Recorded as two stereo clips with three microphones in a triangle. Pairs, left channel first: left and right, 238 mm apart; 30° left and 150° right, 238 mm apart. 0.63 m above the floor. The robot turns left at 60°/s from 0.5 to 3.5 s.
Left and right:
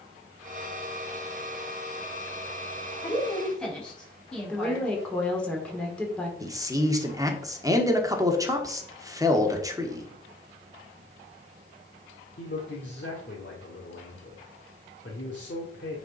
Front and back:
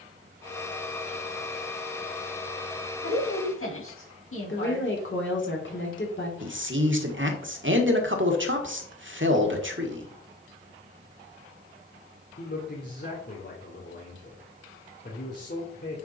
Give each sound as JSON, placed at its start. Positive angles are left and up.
{"t": 3.0, "sound": "a woman speaking", "azimuth_deg": 30, "distance_m": 4.5}
{"t": 4.5, "sound": "a woman speaking", "azimuth_deg": 5, "distance_m": 2.0}
{"t": 6.4, "sound": "a man speaking", "azimuth_deg": -165, "distance_m": 1.5}
{"t": 12.4, "sound": "a man speaking", "azimuth_deg": 65, "distance_m": 1.8}